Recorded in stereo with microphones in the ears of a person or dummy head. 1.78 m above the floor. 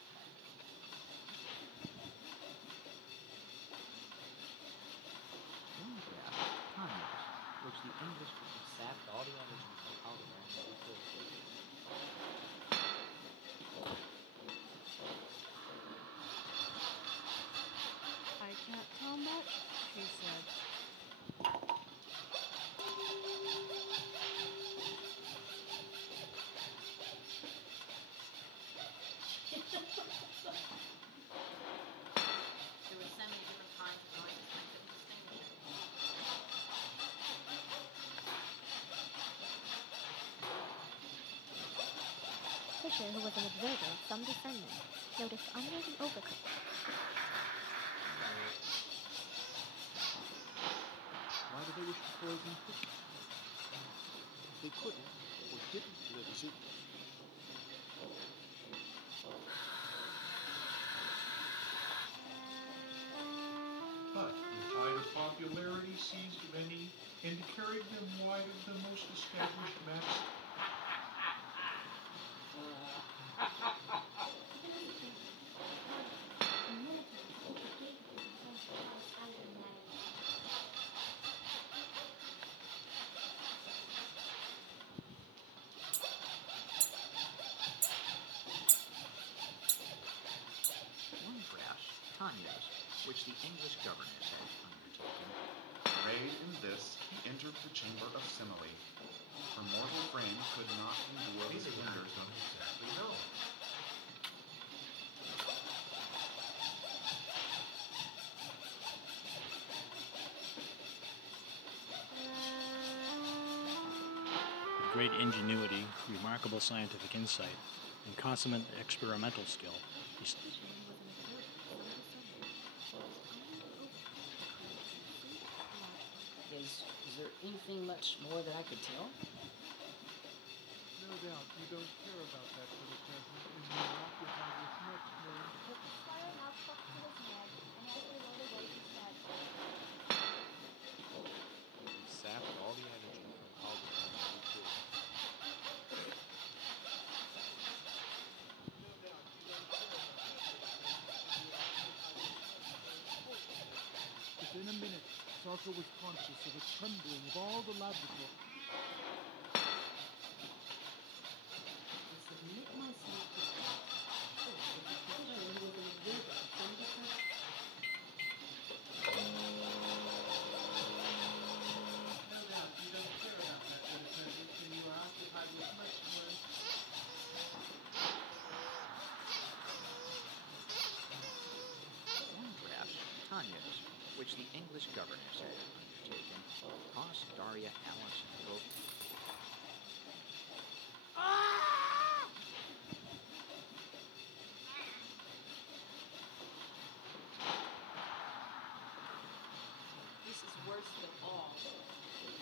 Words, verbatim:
Which the English sapped all the others and how to learn how to play. I can't tell much, she said. There were so many different kinds of noises I couldn't distinguish it. Fisher, who was an observer, some discernment, noticed under the overcoat. Why did they wish to poison fish? They couldn't or didn't live as equal. But the tide of popularity seized many and carried them wide of the most established maps. Which the English governors had undertaken. Arrayed in this, he entered the chamber of simile. Her mortal frame could not endure the splendors of exactly no. With great ingenuity, remarkable scientific insight, and consummate experimental skill, he st- Is, is there anything much more that I could tell? No doubt you don't care about that for the present, and you are occupied with much more important. Squire now plucked to his head, and as they rode away, he said, he sapped all the energy from Calderon that he could. No doubt you don't care about that for the present, and you are occupied with much more important. Within a minute, Sarko was conscious of a trembling of all the laboratory. I submit myself to God. Oh, the professor who was an observer from the first. No doubt you don't care about that for the present, and you are occupied with much more. Photographs, Tanya's, which the English governors had undertaken, cost Daria Allen's vote. Ah! This is worse than all.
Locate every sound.
5.8 s a man speaking: 30° right (ahead or behind), 1.3 m
8.5 s a man speaking: 30° right (ahead or behind), 2.5 m
13.8 s a gunshot: 25° left (ahead or behind), 1.0 m
15.6 s boiling: 75° right (ahead or behind), 6.5 m
18.4 s a woman speaking: 45° left (ahead or behind), 0.9 m
21.4 s knocking: 40° right (ahead or behind), 0.6 m
22.8 s a clink: 45° left (ahead or behind), 0.8 m
29.4 s a giggle: 45° right (ahead or behind), 7 m
32.9 s a woman speaking: 85° right, 6.5 m
38.3 s a gunshot: 20° left (ahead or behind), 5.5 m
42.8 s a woman speaking: 10° right (ahead or behind), 0.7 m
46.5 s a clap: 55° right (ahead or behind), 10 m
48.6 s a squeak: 65° right (ahead or behind), 8 m
51.5 s a man speaking: 15° left (ahead or behind), 1.1 m
52.8 s tapping: 10° left (ahead or behind), 0.7 m
54.6 s a man speaking: 30° left (ahead or behind), 0.8 m
59.5 s crushing: 20° left (ahead or behind), 4 m
62.2 s a flute: 75° right (ahead or behind), 3.5 m
64.1 s a man speaking: 65° right (ahead or behind), 9.5 m
69.2 s laughter: 20° left (ahead or behind), 4 m
74.5 s a woman speaking: 55° right (ahead or behind), 10 m
85.9 s hammering: 50° right (ahead or behind), 1.2 m
91.2 s a man speaking: 80° right, 2.5 m
95.9 s a man speaking: 85° right, 4 m
101.5 s a man speaking: 80° right, 5 m
104.2 s breathing: 5° right (ahead or behind), 4 m
112.1 s a flute: 80° right, 1.2 m
114.8 s a man speaking: 45° left (ahead or behind), 0.7 m
120.4 s a woman speaking: 65° right (ahead or behind), 2.5 m
126.5 s a man speaking: 30° left (ahead or behind), 3 m
131.0 s a man speaking: 20° left (ahead or behind), 1.2 m
135.8 s a woman speaking: 35° left (ahead or behind), 1.7 m
142.0 s a man speaking: 50° left (ahead or behind), 1.0 m
145.9 s a cough: 45° left (ahead or behind), 3.5 m
148.8 s a man speaking: 50° left (ahead or behind), 7 m
154.4 s a man speaking: 30° right (ahead or behind), 0.6 m
158.4 s a cat meowing: 50° right (ahead or behind), 4 m
162.1 s a woman speaking: 65° right (ahead or behind), 3.5 m
165.2 s a woman speaking: 70° right (ahead or behind), 6.5 m
167.2 s a microwave: 55° left (ahead or behind), 4.5 m
172.2 s a man speaking: 80° right, 9 m
176.6 s a squeak: 45° right (ahead or behind), 2 m
182.3 s a man speaking: 45° right (ahead or behind), 0.6 m
188.7 s a dropped coin: 20° right (ahead or behind), 5 m
191.2 s a scream: 65° left (ahead or behind), 2 m
194.7 s a cat meowing: 45° right (ahead or behind), 2 m
200.2 s a woman speaking: 70° left (ahead or behind), 3.5 m